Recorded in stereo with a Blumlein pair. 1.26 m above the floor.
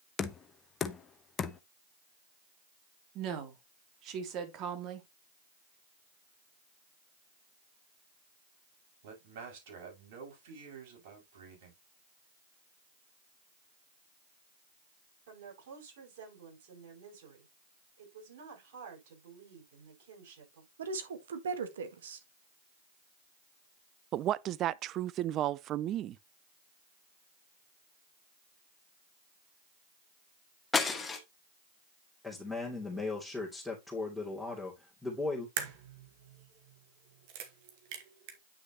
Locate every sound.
0.2 s knocking: 20° left, 0.9 m
3.1 s a woman speaking: 35° right, 2.5 m
9.0 s a man speaking: 55° right, 6.5 m
15.3 s a woman speaking: 55° right, 7 m
20.8 s a woman speaking: 65° right, 1.8 m
24.1 s a woman speaking: 30° right, 0.5 m
30.7 s breaking glass: 15° left, 1.6 m
32.2 s a man speaking: 5° left, 3 m
35.6 s a crack: 45° right, 2 m